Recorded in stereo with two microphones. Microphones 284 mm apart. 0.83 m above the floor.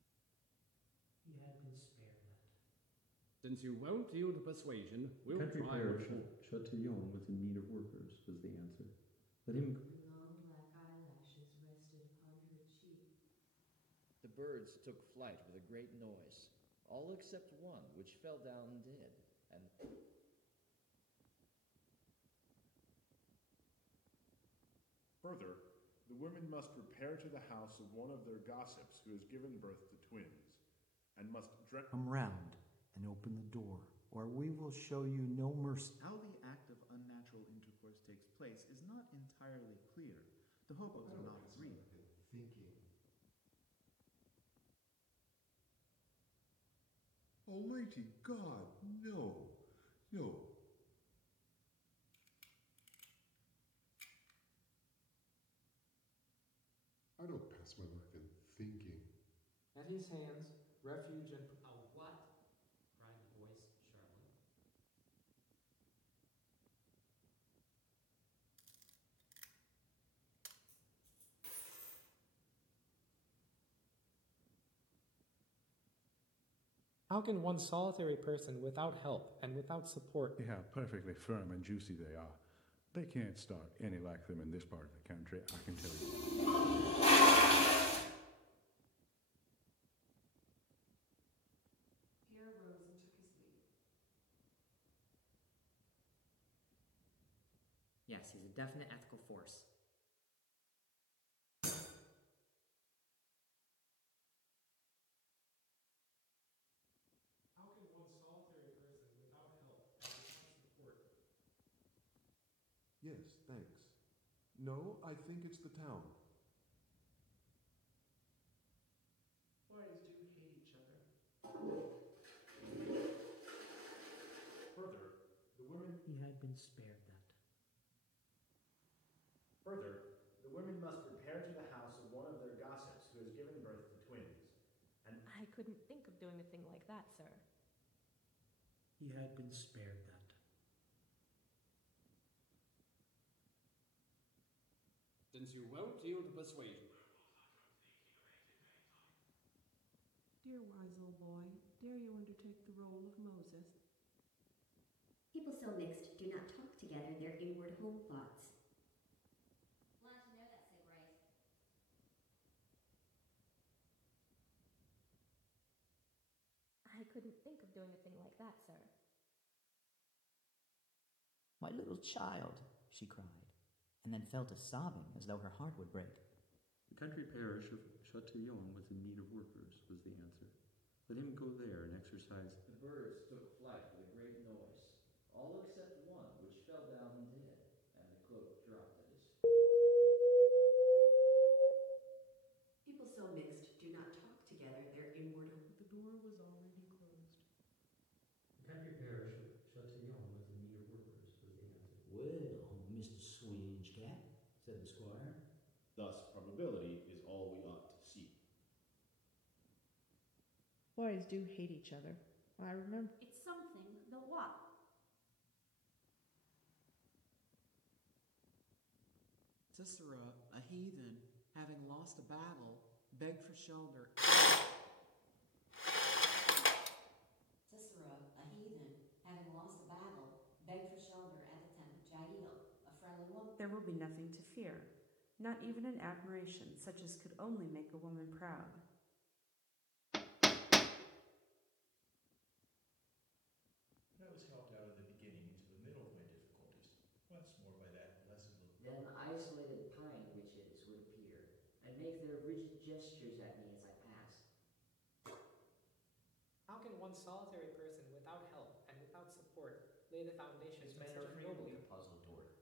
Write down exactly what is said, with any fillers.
He had been spared that. Since you won't yield to persuasion, we'll Country try our Ch- Chatillon was in need of workers, was the answer. Let him... The long black eyelashes rested upon her cheek. The birds took flight with a great noise, all except one, which fell down dead, and... Further, the women must repair to the house of one of their gossips who has given birth to twins, and must dress... Come round and open the door, or we will show you no mercy. How the act of unnatural intercourse takes place is not entirely clear. The hobos are not agree. Thinking. Almighty God, no, no. I don't pass my life in thinking. At his hands, refuge and... A what? Cried the voice sharply. How can one solitary person without help and without support... Yeah, perfectly firm and juicy they are. They can't start any like them in this part of the country, I can tell you. Pierre rose and took his leave. Yes, he's a definite ethical force. How can one solitary person without help and without support... Yes, thanks. No, I think it's the town. Boys do hate each other. Further, the women... He had been spared that. Further, the women must repair to the house of one of their gossips who has given birth to twins, and... I couldn't think of doing a thing like that, sir. He had been spared that. Since you won't yield to persuasion. Dear wise old boy, dare you undertake the role of Moses? People so mixed do not talk together their inward home thoughts. Glad to know that so right. I couldn't think of doing a thing like that, sir. My little child, she cried, and then fell to sobbing as though her heart would break. The country parish of Chatillon was in need of workers, was the answer. Let him go there and exercise... The birds took flight with a great noise, all except one, which fell down dead, and the cloak dropped at his feet. People so mixed do not talk together their inward... The door was already closed. The country parish of Chatillon was in need of workers, was the answer. Well, Mister Swinge Cat, said the squire. Thus, probability is all we ought to seek. Boys do hate each other. I remember... It's something, the what? Sisera, a heathen, having lost a battle, begged for shelter. Sisera, a heathen, having lost a battle, begged for shelter at the tent of Jael, a friendly woman. There will be nothing to fear, not even an admiration such as could only make a woman proud. But I was helped out of the beginning into the middle of my difficulties, once more by that blessed little... Then isolated pine witches would appear, and make their rigid gestures at me as I passed. How can one solitary person without help and without support lay the foundations for such a noble puzzled door?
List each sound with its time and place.
1.2 s a man speaking: 80° right, 5 m
3.4 s a man speaking: 50° right (ahead or behind), 0.5 m
5.3 s a man speaking: 30° left (ahead or behind), 1.0 m
9.9 s a woman speaking: 80° right, 7 m
14.2 s a man speaking: 30° right (ahead or behind), 0.7 m
19.8 s a whoosh: 35° right (ahead or behind), 1.8 m
25.2 s a man speaking: 30° left (ahead or behind), 1.0 m
31.9 s a man speaking: 10° right (ahead or behind), 0.7 m
36.0 s a man speaking: 50° left (ahead or behind), 1.0 m
41.0 s a man speaking: 70° right (ahead or behind), 7.5 m
47.5 s a man speaking: 45° left (ahead or behind), 0.9 m
52.1 s a camera shutter: 45° left (ahead or behind), 1.3 m
57.2 s a man speaking: 30° left (ahead or behind), 1.6 m
59.8 s a man speaking: 15° left (ahead or behind), 2 m
61.6 s a man speaking: 65° right (ahead or behind), 3.5 m
68.6 s a camera shutter: 45° right (ahead or behind), 0.7 m
70.7 s a dropped coin: 75° right (ahead or behind), 6.5 m
77.1 s a man speaking: 20° right (ahead or behind), 0.5 m
80.4 s a man speaking: centre (ahead or behind), 0.6 m
85.5 s a toilet flushing: 20° left (ahead or behind), 1.7 m
92.2 s a woman speaking: 75° right (ahead or behind), 7 m
98.1 s a man speaking: 50° left (ahead or behind), 0.9 m
101.6 s breaking glass: 80° right, 4.5 m
107.6 s a man speaking: 60° right (ahead or behind), 6.5 m
110.0 s crumpling: 20° left (ahead or behind), 3 m
113.0 s a man speaking: 20° right (ahead or behind), 0.8 m
119.7 s a woman speaking: 60° right (ahead or behind), 3.5 m
121.4 s a toilet flushing: 50° right (ahead or behind), 2 m
124.8 s a man speaking: 20° left (ahead or behind), 3.5 m
126.1 s a man speaking: 55° left (ahead or behind), 0.5 m
129.7 s a man speaking: 10° left (ahead or behind), 3 m
135.3 s a woman speaking: 5° left (ahead or behind), 0.9 m
139.0 s a man speaking: 50° right (ahead or behind), 1.2 m
145.3 s a man speaking: 20° right (ahead or behind), 1.7 m
146.9 s whispering: 60° right (ahead or behind), 7.5 m
150.4 s a woman speaking: 65° right (ahead or behind), 0.7 m
155.3 s a woman speaking: 40° left (ahead or behind), 1.9 m
160.0 s a woman speaking: 75° right (ahead or behind), 5.5 m
166.8 s a woman speaking: 10° right (ahead or behind), 0.8 m
171.6 s a man speaking: 20° left (ahead or behind), 0.7 m
176.9 s a man speaking: 60° left (ahead or behind), 1.0 m
182.7 s a man speaking: 45° right (ahead or behind), 1.9 m
189.4 s an alarm: 35° left (ahead or behind), 0.8 m
192.9 s a woman speaking: 70° right (ahead or behind), 3.5 m
195.7 s a woman speaking: 50° left (ahead or behind), 1.4 m
198.6 s a man speaking: 45° right (ahead or behind), 5 m
202.1 s a man speaking: 20° left (ahead or behind), 3 m
206.0 s a man speaking: 25° left (ahead or behind), 1.4 m
211.0 s a woman speaking: 30° left (ahead or behind), 0.6 m
213.2 s a woman speaking: 55° right (ahead or behind), 1.7 m
219.7 s a woman speaking: 55° right (ahead or behind), 0.9 m
224.2 s a rattle: 45° left (ahead or behind), 0.6 m
227.7 s a woman speaking: 20° right (ahead or behind), 5 m
233.6 s a woman speaking: 10° right (ahead or behind), 1.3 m
240.1 s hammering: centre (ahead or behind), 0.6 m
244.1 s a man speaking: 30° right (ahead or behind), 3.5 m
248.8 s a man speaking: 85° right, 7 m
255.2 s chopping: 70° right (ahead or behind), 6.5 m
256.7 s a man speaking: centre (ahead or behind), 2.5 m
260.8 s a man speaking: 15° left (ahead or behind), 3.5 m